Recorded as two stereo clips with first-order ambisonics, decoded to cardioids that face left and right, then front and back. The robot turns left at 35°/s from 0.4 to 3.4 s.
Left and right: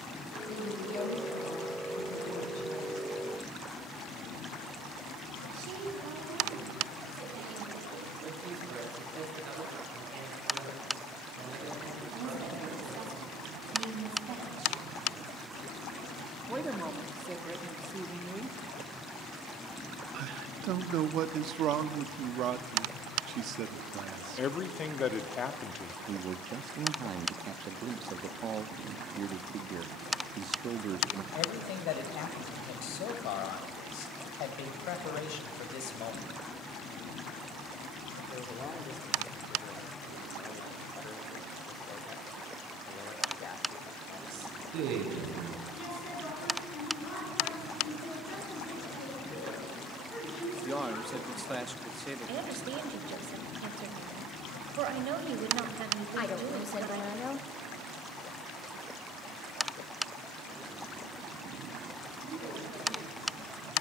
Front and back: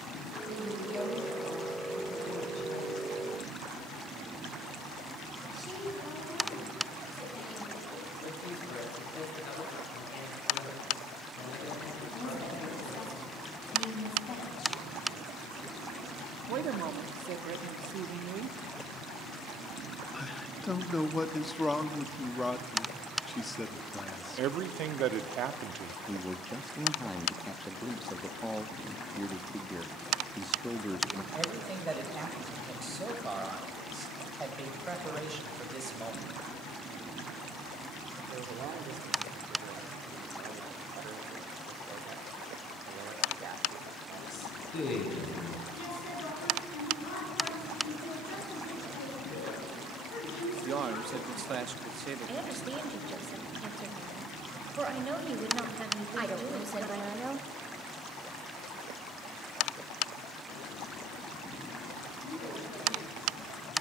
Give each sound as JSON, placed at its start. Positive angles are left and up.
{"t": 0.5, "sound": "a woman speaking", "azimuth_deg": 125, "distance_m": 7.5}
{"t": 5.5, "sound": "a woman speaking", "azimuth_deg": -65, "distance_m": 4.5}
{"t": 8.2, "sound": "a man speaking", "azimuth_deg": -30, "distance_m": 8.5}
{"t": 12.1, "sound": "a woman speaking", "azimuth_deg": -45, "distance_m": 6.0}
{"t": 16.5, "sound": "a man speaking", "azimuth_deg": -170, "distance_m": 1.1}
{"t": 20.1, "sound": "a man speaking", "azimuth_deg": -75, "distance_m": 0.8}
{"t": 24.4, "sound": "a man speaking", "azimuth_deg": 150, "distance_m": 0.8}
{"t": 26.1, "sound": "a man speaking", "azimuth_deg": -85, "distance_m": 0.6}
{"t": 31.3, "sound": "a man speaking", "azimuth_deg": 100, "distance_m": 3.0}
{"t": 38.3, "sound": "a man speaking", "azimuth_deg": 145, "distance_m": 2.0}
{"t": 44.3, "sound": "a man speaking", "azimuth_deg": -50, "distance_m": 5.5}
{"t": 45.8, "sound": "a woman speaking", "azimuth_deg": 30, "distance_m": 9.0}
{"t": 50.6, "sound": "a man speaking", "azimuth_deg": -170, "distance_m": 0.8}
{"t": 52.3, "sound": "a woman speaking", "azimuth_deg": -105, "distance_m": 2.5}
{"t": 56.2, "sound": "a woman speaking", "azimuth_deg": 110, "distance_m": 0.8}
{"t": 62.2, "sound": "a woman speaking", "azimuth_deg": -10, "distance_m": 8.0}